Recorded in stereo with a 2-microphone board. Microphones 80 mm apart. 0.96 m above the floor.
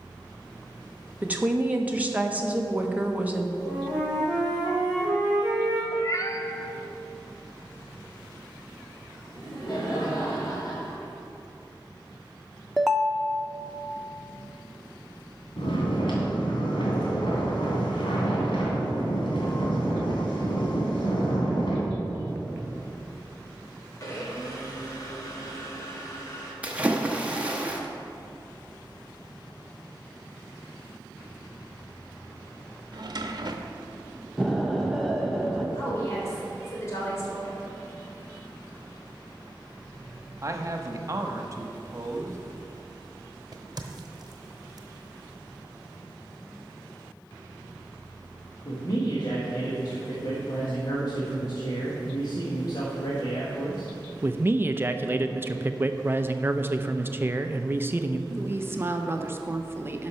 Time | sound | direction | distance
1.2 | a woman speaking | 20° right (ahead or behind) | 1.0 m
3.6 | a flute | 10° right (ahead or behind) | 3 m
5.9 | a cat meowing | 40° left (ahead or behind) | 0.7 m
9.3 | laughter | 45° left (ahead or behind) | 3 m
12.8 | a ringtone | centre (ahead or behind) | 0.5 m
15.6 | snoring | 80° left | 2.5 m
24.0 | a blender | 40° left (ahead or behind) | 2 m
26.6 | a splash | 15° right (ahead or behind) | 1.0 m
32.9 | a drawer | 50° right (ahead or behind) | 0.8 m
34.4 | an explosion | centre (ahead or behind) | 1.0 m
35.8 | a woman speaking | 35° left (ahead or behind) | 3.5 m
40.4 | a man speaking | 35° right (ahead or behind) | 1.0 m
43.5 | a crack | 50° right (ahead or behind) | 1.0 m
48.6 | a man speaking | 55° left (ahead or behind) | 1.6 m
54.2 | a man speaking | 25° right (ahead or behind) | 0.5 m
58.3 | a woman speaking | 25° right (ahead or behind) | 0.7 m